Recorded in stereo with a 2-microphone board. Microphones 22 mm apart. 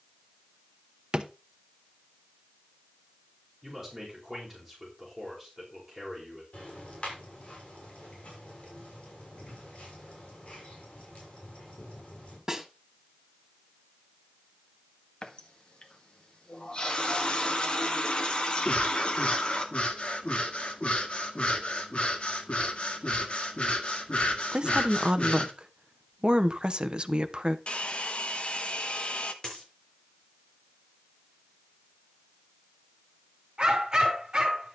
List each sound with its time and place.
1.1 s a drawer: 35° right (ahead or behind), 0.9 m
3.6 s a man speaking: centre (ahead or behind), 6 m
6.5 s ticking: 65° left (ahead or behind), 6 m
12.5 s a snare drum: 25° right (ahead or behind), 1.8 m
15.2 s a running tap: 50° left (ahead or behind), 1.7 m
18.6 s breathing: 60° left (ahead or behind), 1.8 m
24.5 s a woman speaking: 40° right (ahead or behind), 1.0 m
27.7 s a hair dryer: 60° left (ahead or behind), 1.2 m
29.4 s a dropped coin: 35° left (ahead or behind), 6.5 m
33.6 s a dog barking: 30° right (ahead or behind), 4.5 m